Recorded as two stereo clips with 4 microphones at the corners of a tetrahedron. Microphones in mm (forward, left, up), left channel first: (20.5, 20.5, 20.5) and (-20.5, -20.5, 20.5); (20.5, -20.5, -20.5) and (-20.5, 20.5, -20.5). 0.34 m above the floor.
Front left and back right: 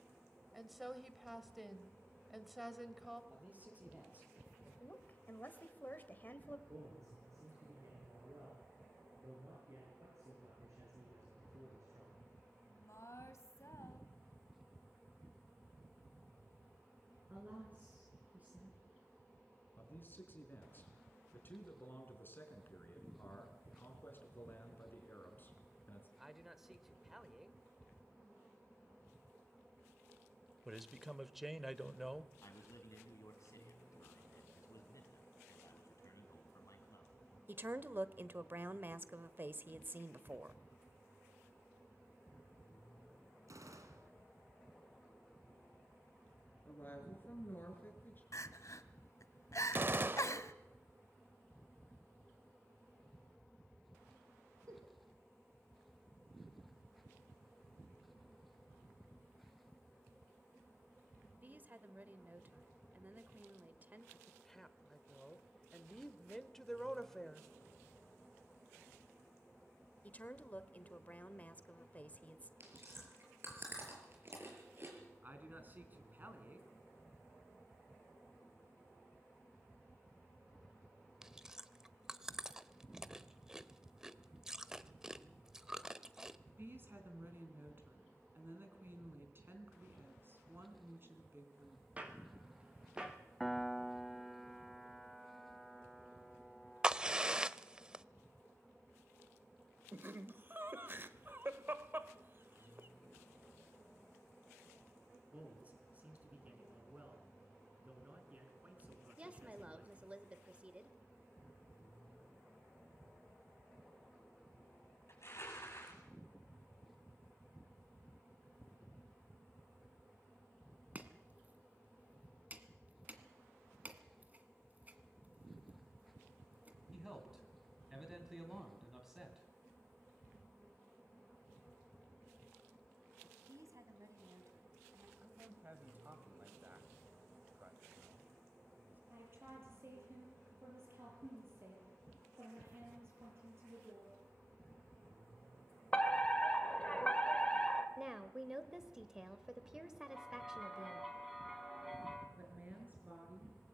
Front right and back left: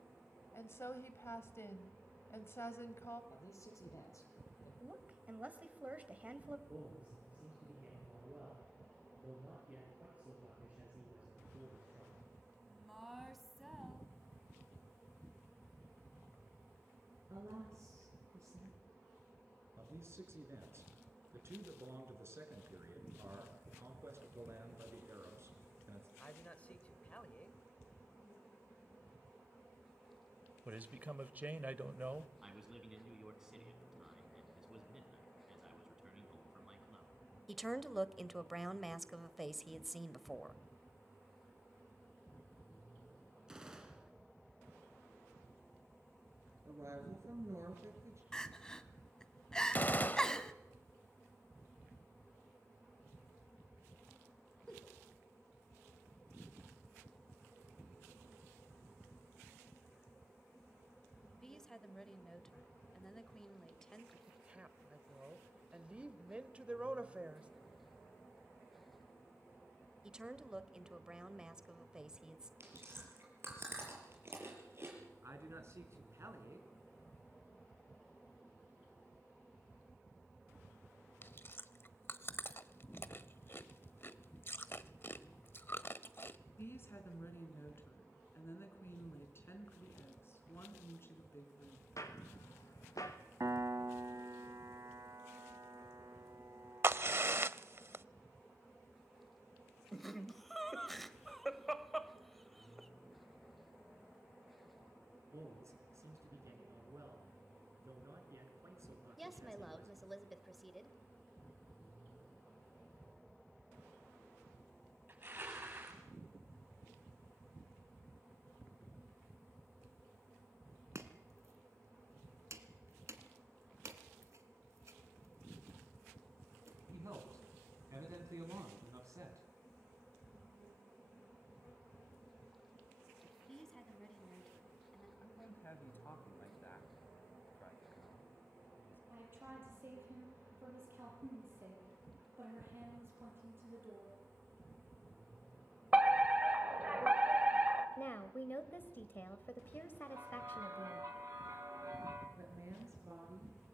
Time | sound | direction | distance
0.5 | a woman speaking | 45° right | 1.9 m
3.3 | a man speaking | 70° right | 7.5 m
4.8 | a woman speaking | 85° left | 1.7 m
6.7 | a man speaking | 160° right | 7.5 m
12.7 | a woman speaking | 50° left | 2 m
17.3 | a woman speaking | 165° left | 4 m
19.8 | a man speaking | 95° left | 4.5 m
26.2 | a man speaking | 55° right | 1.4 m
30.6 | a man speaking | 145° left | 1.1 m
32.4 | a man speaking | 55° left | 3 m
37.5 | a woman speaking | 135° right | 1.0 m
43.5 | a gunshot | 145° right | 2.5 m
46.6 | a woman speaking | 100° left | 5 m
48.3 | crying | 30° left | 1.2 m
49.7 | a gunshot | 95° right | 0.5 m
54.7 | a giggle | 125° right | 6 m
61.3 | a woman speaking | 120° right | 0.9 m
64.3 | a woman speaking | 120° left | 1.2 m
70.0 | a woman speaking | 75° left | 1.1 m
72.6 | chewing | straight behind | 6.5 m
75.2 | a man speaking | 170° left | 3.5 m
81.2 | chewing | 60° right | 0.9 m
86.5 | a woman speaking | 85° right | 3.5 m
92.0 | footsteps | 70° right | 3.5 m
93.4 | a piano | 135° left | 0.8 m
96.8 | a crack | 155° left | 0.5 m
99.9 | laughter | 135° right | 1.3 m
105.3 | a man speaking | 165° left | 5 m
109.2 | a woman speaking | 140° right | 1.2 m
115.1 | crushing | 85° left | 7 m
121.0 | chopping | 165° left | 1.8 m
126.9 | a man speaking | 145° left | 2.5 m
133.4 | a woman speaking | 125° right | 3.5 m
135.2 | a man speaking | 85° right | 2 m
139.1 | a woman speaking | 175° right | 8.5 m
145.9 | a fire alarm | 95° left | 2 m
148.0 | a woman speaking | 60° right | 1.2 m
150.1 | a bell | 140° left | 3.5 m
152.4 | a woman speaking | 165° left | 5 m